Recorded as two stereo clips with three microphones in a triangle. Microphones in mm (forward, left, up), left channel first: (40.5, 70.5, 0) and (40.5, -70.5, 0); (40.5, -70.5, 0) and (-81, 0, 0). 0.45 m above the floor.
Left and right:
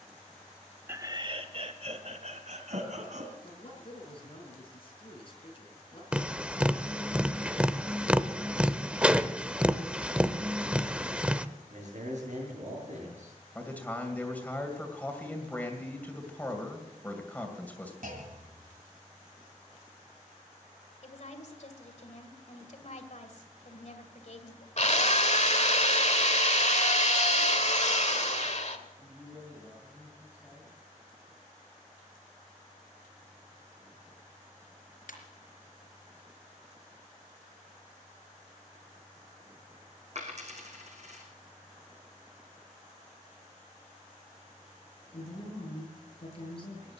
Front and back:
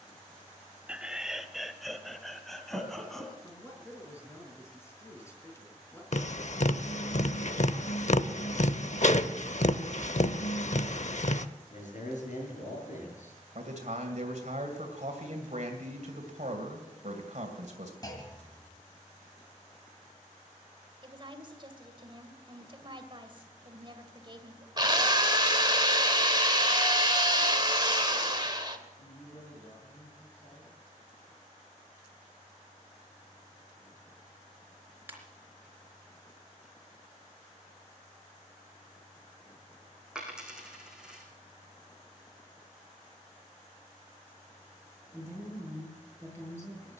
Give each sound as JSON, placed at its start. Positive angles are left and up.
{"t": 0.9, "sound": "laughter", "azimuth_deg": -140, "distance_m": 0.7}
{"t": 3.4, "sound": "a man speaking", "azimuth_deg": 40, "distance_m": 4.5}
{"t": 6.1, "sound": "tapping", "azimuth_deg": -10, "distance_m": 0.6}
{"t": 11.7, "sound": "a man speaking", "azimuth_deg": -55, "distance_m": 7.5}
{"t": 13.6, "sound": "a man speaking", "azimuth_deg": 165, "distance_m": 2.0}
{"t": 18.0, "sound": "a clunk", "azimuth_deg": -90, "distance_m": 2.5}
{"t": 21.0, "sound": "a woman speaking", "azimuth_deg": 105, "distance_m": 2.0}
{"t": 24.8, "sound": "a drill", "azimuth_deg": 100, "distance_m": 1.5}
{"t": 29.0, "sound": "a man speaking", "azimuth_deg": -5, "distance_m": 4.0}
{"t": 35.1, "sound": "a ringtone", "azimuth_deg": 75, "distance_m": 3.5}
{"t": 40.1, "sound": "a dropped coin", "azimuth_deg": -125, "distance_m": 5.0}
{"t": 45.1, "sound": "a woman speaking", "azimuth_deg": 40, "distance_m": 7.5}